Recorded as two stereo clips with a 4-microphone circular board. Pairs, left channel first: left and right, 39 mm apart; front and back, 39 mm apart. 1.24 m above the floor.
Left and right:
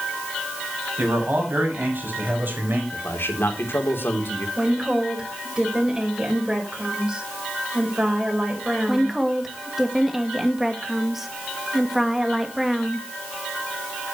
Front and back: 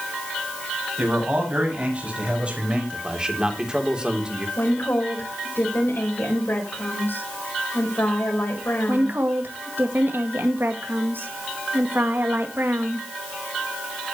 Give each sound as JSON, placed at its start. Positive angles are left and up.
{"t": 1.0, "sound": "a man speaking", "azimuth_deg": -130, "distance_m": 7.5}
{"t": 2.9, "sound": "a man speaking", "azimuth_deg": 110, "distance_m": 3.0}
{"t": 4.6, "sound": "a woman speaking", "azimuth_deg": -15, "distance_m": 4.5}
{"t": 8.9, "sound": "a woman speaking", "azimuth_deg": -175, "distance_m": 2.0}